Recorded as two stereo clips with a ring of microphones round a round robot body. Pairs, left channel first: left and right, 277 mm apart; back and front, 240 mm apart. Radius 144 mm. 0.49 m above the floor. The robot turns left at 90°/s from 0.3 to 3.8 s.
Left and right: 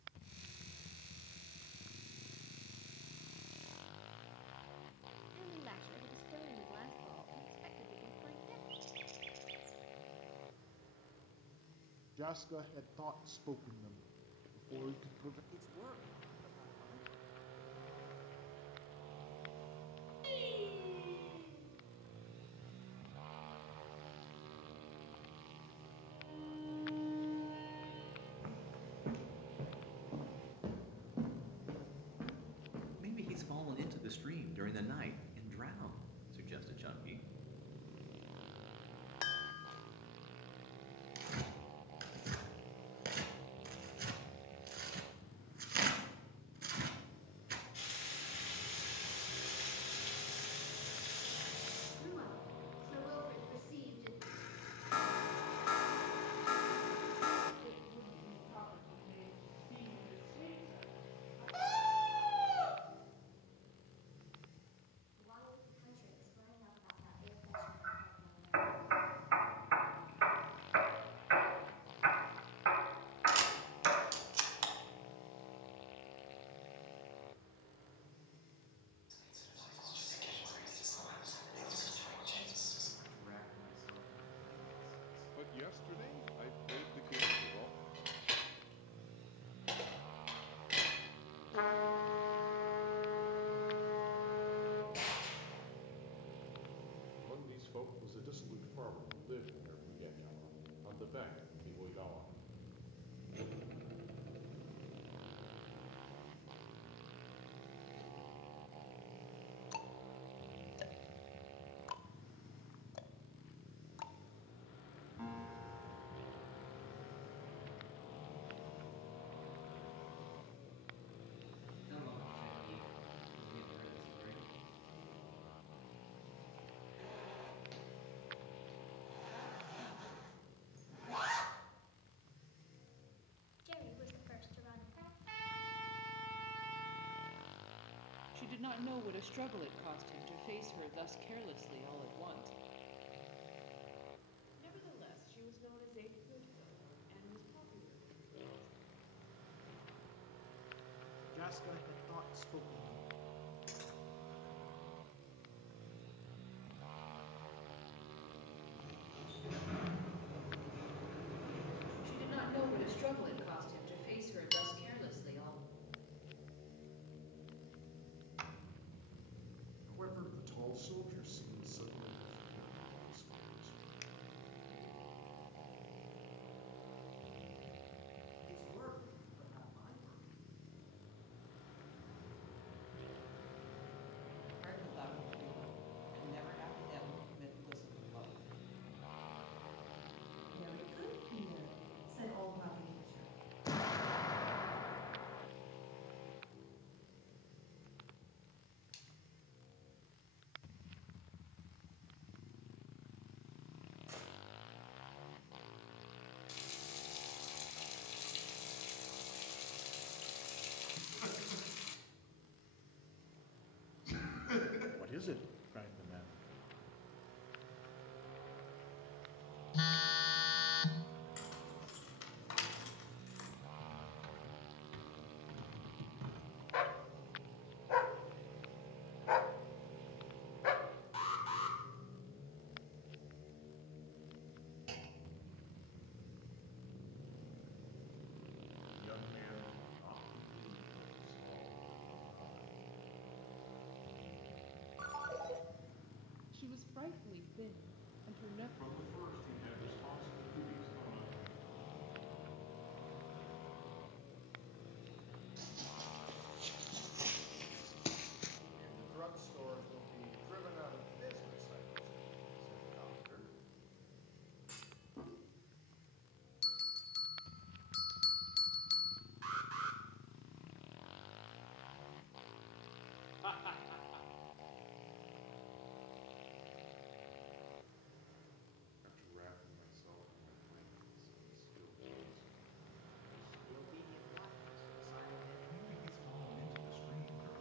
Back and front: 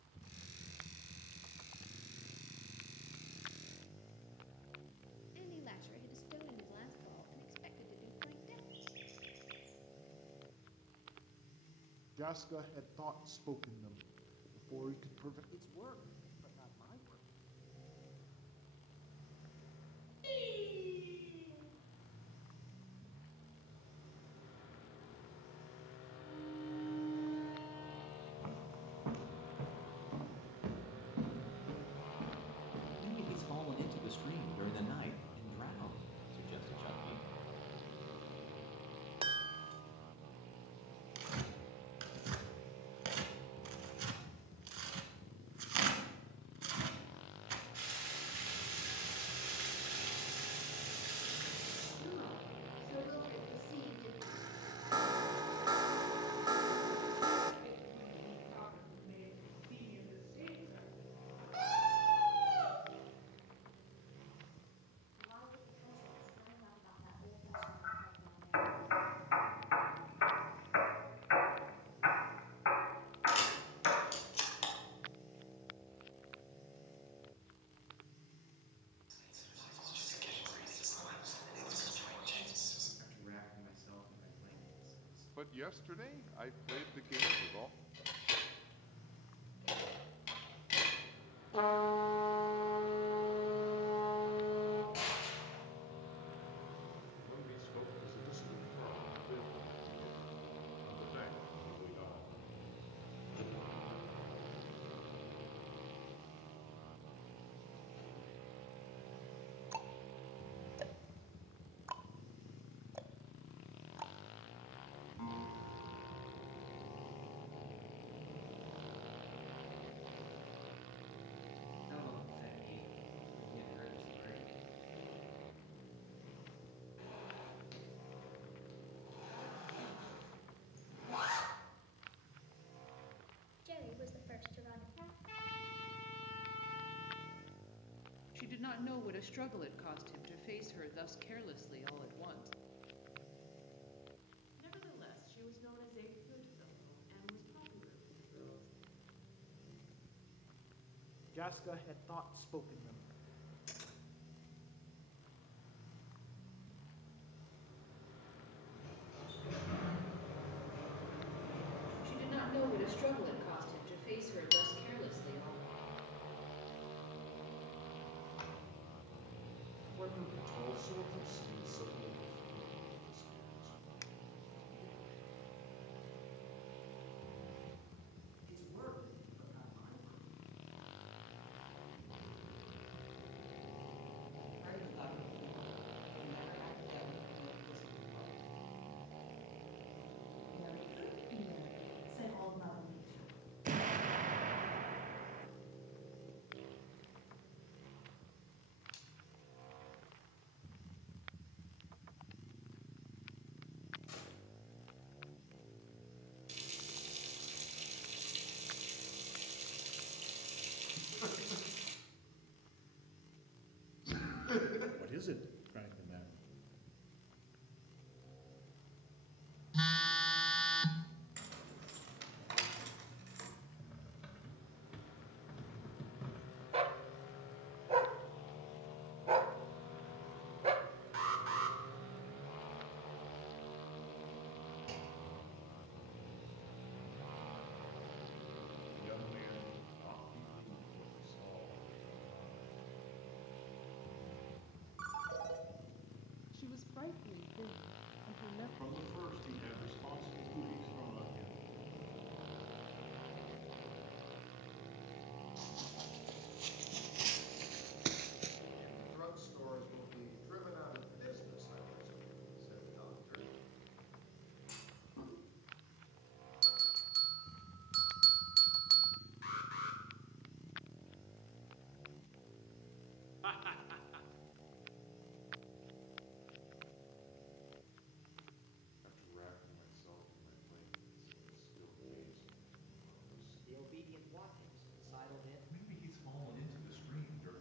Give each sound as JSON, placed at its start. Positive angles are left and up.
{"t": 5.3, "sound": "a woman speaking", "azimuth_deg": -170, "distance_m": 1.1}
{"t": 8.7, "sound": "a bird", "azimuth_deg": -80, "distance_m": 1.0}
{"t": 12.2, "sound": "a man speaking", "azimuth_deg": -45, "distance_m": 0.7}
{"t": 15.5, "sound": "a man speaking", "azimuth_deg": -145, "distance_m": 0.8}
{"t": 20.2, "sound": "singing", "azimuth_deg": -120, "distance_m": 3.0}
{"t": 26.1, "sound": "a violin", "azimuth_deg": 155, "distance_m": 6.5}
{"t": 28.4, "sound": "footsteps", "azimuth_deg": -40, "distance_m": 1.7}
{"t": 33.0, "sound": "a man speaking", "azimuth_deg": -120, "distance_m": 1.3}
{"t": 39.2, "sound": "a chime", "azimuth_deg": 70, "distance_m": 0.7}
{"t": 41.1, "sound": "tearing paper", "azimuth_deg": -30, "distance_m": 1.4}
{"t": 47.7, "sound": "frying", "azimuth_deg": 20, "distance_m": 6.5}
{"t": 52.0, "sound": "a woman speaking", "azimuth_deg": 125, "distance_m": 6.5}
{"t": 54.2, "sound": "a chime", "azimuth_deg": 75, "distance_m": 1.0}
{"t": 57.6, "sound": "a woman speaking", "azimuth_deg": 10, "distance_m": 7.5}
{"t": 61.5, "sound": "a scream", "azimuth_deg": 0, "distance_m": 5.0}
{"t": 65.2, "sound": "a woman speaking", "azimuth_deg": 125, "distance_m": 6.5}
{"t": 67.5, "sound": "hammering", "azimuth_deg": -135, "distance_m": 2.5}
{"t": 73.3, "sound": "a camera shutter", "azimuth_deg": -115, "distance_m": 2.0}
{"t": 79.1, "sound": "whispering", "azimuth_deg": 15, "distance_m": 4.0}
{"t": 83.0, "sound": "a man speaking", "azimuth_deg": 55, "distance_m": 4.5}
{"t": 85.4, "sound": "a man speaking", "azimuth_deg": 80, "distance_m": 0.7}
{"t": 86.7, "sound": "a dropped coin", "azimuth_deg": -175, "distance_m": 4.5}
{"t": 91.5, "sound": "a trumpet", "azimuth_deg": 120, "distance_m": 1.9}
{"t": 94.9, "sound": "a gunshot", "azimuth_deg": 155, "distance_m": 4.5}
{"t": 97.2, "sound": "a man speaking", "azimuth_deg": -160, "distance_m": 1.6}
{"t": 103.3, "sound": "cutlery clinking", "azimuth_deg": -145, "distance_m": 1.6}
{"t": 109.7, "sound": "ticking", "azimuth_deg": 80, "distance_m": 0.8}
{"t": 115.2, "sound": "a guitar", "azimuth_deg": -175, "distance_m": 2.5}
{"t": 121.9, "sound": "a man speaking", "azimuth_deg": 150, "distance_m": 6.5}
{"t": 127.0, "sound": "a zipper", "azimuth_deg": 180, "distance_m": 3.5}
{"t": 133.7, "sound": "a woman speaking", "azimuth_deg": 50, "distance_m": 2.0}
{"t": 135.0, "sound": "a trumpet", "azimuth_deg": -110, "distance_m": 3.0}
{"t": 138.3, "sound": "a woman speaking", "azimuth_deg": -150, "distance_m": 0.9}
{"t": 144.6, "sound": "a woman speaking", "azimuth_deg": 155, "distance_m": 2.5}
{"t": 151.3, "sound": "a man speaking", "azimuth_deg": 100, "distance_m": 1.3}
{"t": 153.7, "sound": "a finger snap", "azimuth_deg": 175, "distance_m": 7.5}
{"t": 158.8, "sound": "a sliding door", "azimuth_deg": 180, "distance_m": 7.5}
{"t": 162.0, "sound": "a woman speaking", "azimuth_deg": 125, "distance_m": 9.0}
{"t": 164.5, "sound": "a bell", "azimuth_deg": 175, "distance_m": 1.0}
{"t": 168.4, "sound": "a clap", "azimuth_deg": -110, "distance_m": 1.1}
{"t": 169.9, "sound": "a man speaking", "azimuth_deg": -75, "distance_m": 2.0}
{"t": 174.0, "sound": "a finger snap", "azimuth_deg": 115, "distance_m": 0.6}
{"t": 178.5, "sound": "a man speaking", "azimuth_deg": 5, "distance_m": 8.5}
{"t": 184.6, "sound": "a woman speaking", "azimuth_deg": 180, "distance_m": 3.5}
{"t": 190.5, "sound": "a woman speaking", "azimuth_deg": -135, "distance_m": 3.5}
{"t": 193.7, "sound": "an explosion", "azimuth_deg": 20, "distance_m": 0.7}
{"t": 198.9, "sound": "a splash", "azimuth_deg": 145, "distance_m": 2.5}
{"t": 204.1, "sound": "a gunshot", "azimuth_deg": -170, "distance_m": 2.5}
{"t": 206.5, "sound": "a running tap", "azimuth_deg": 65, "distance_m": 1.7}
{"t": 211.0, "sound": "laughter", "azimuth_deg": 110, "distance_m": 4.0}
{"t": 215.0, "sound": "a man speaking", "azimuth_deg": 5, "distance_m": 1.3}
{"t": 219.7, "sound": "a phone buzzing", "azimuth_deg": 95, "distance_m": 1.1}
{"t": 221.4, "sound": "keys jangling", "azimuth_deg": 45, "distance_m": 2.0}
{"t": 223.8, "sound": "cutlery clinking", "azimuth_deg": -85, "distance_m": 1.1}
{"t": 226.7, "sound": "a dog barking", "azimuth_deg": 70, "distance_m": 1.0}
{"t": 231.1, "sound": "an alarm", "azimuth_deg": 20, "distance_m": 2.0}
{"t": 234.9, "sound": "a clunk", "azimuth_deg": -50, "distance_m": 0.9}
{"t": 238.9, "sound": "a man speaking", "azimuth_deg": 135, "distance_m": 2.5}
{"t": 245.0, "sound": "a ringtone", "azimuth_deg": -15, "distance_m": 1.3}
{"t": 246.5, "sound": "a woman speaking", "azimuth_deg": -135, "distance_m": 0.7}
{"t": 248.8, "sound": "a man speaking", "azimuth_deg": 90, "distance_m": 5.0}
{"t": 255.6, "sound": "running footsteps", "azimuth_deg": -30, "distance_m": 1.5}
{"t": 258.8, "sound": "a man speaking", "azimuth_deg": -170, "distance_m": 2.5}
{"t": 264.7, "sound": "a clunk", "azimuth_deg": 175, "distance_m": 6.0}
{"t": 266.6, "sound": "a bell", "azimuth_deg": 35, "distance_m": 0.8}
{"t": 269.4, "sound": "an alarm", "azimuth_deg": -130, "distance_m": 1.5}
{"t": 273.4, "sound": "laughter", "azimuth_deg": 20, "distance_m": 1.3}
{"t": 279.0, "sound": "a man speaking", "azimuth_deg": -135, "distance_m": 1.5}
{"t": 283.7, "sound": "a man speaking", "azimuth_deg": -60, "distance_m": 1.5}
{"t": 285.7, "sound": "a man speaking", "azimuth_deg": 130, "distance_m": 7.5}